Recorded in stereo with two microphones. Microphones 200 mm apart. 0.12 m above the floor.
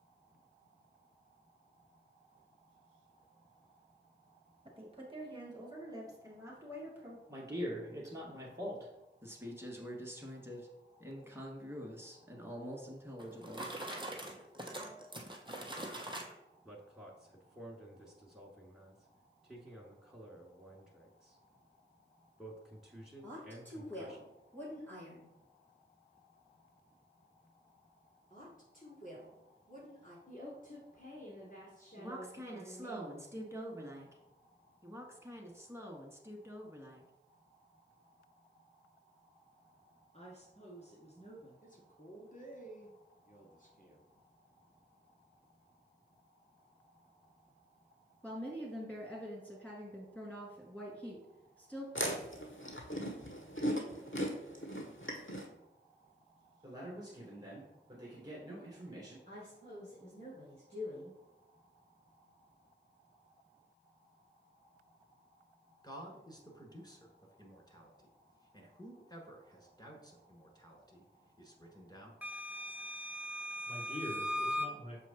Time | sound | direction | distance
4.7 | a woman speaking | 30° right (ahead or behind) | 1.9 m
7.3 | a man speaking | 15° right (ahead or behind) | 2 m
9.2 | a man speaking | 10° right (ahead or behind) | 1.3 m
13.2 | a drawer | 25° right (ahead or behind) | 1.0 m
16.6 | a man speaking | centre (ahead or behind) | 1.1 m
23.2 | a woman speaking | 10° left (ahead or behind) | 3.5 m
28.3 | a woman speaking | 40° left (ahead or behind) | 3 m
30.3 | a woman speaking | 45° left (ahead or behind) | 1.4 m
32.0 | a woman speaking | 15° right (ahead or behind) | 1.5 m
34.8 | a woman speaking | 10° right (ahead or behind) | 1.1 m
40.1 | a woman speaking | 30° left (ahead or behind) | 1.4 m
41.6 | a man speaking | 40° left (ahead or behind) | 1.6 m
48.2 | a woman speaking | 5° left (ahead or behind) | 2.0 m
52.0 | chewing | 80° left | 1.1 m
56.6 | a man speaking | 20° right (ahead or behind) | 2.5 m
59.2 | a woman speaking | 55° left (ahead or behind) | 3.5 m
65.8 | a man speaking | 20° left (ahead or behind) | 1.2 m
72.2 | a flute | 5° right (ahead or behind) | 0.6 m
73.7 | a man speaking | 30° left (ahead or behind) | 1.6 m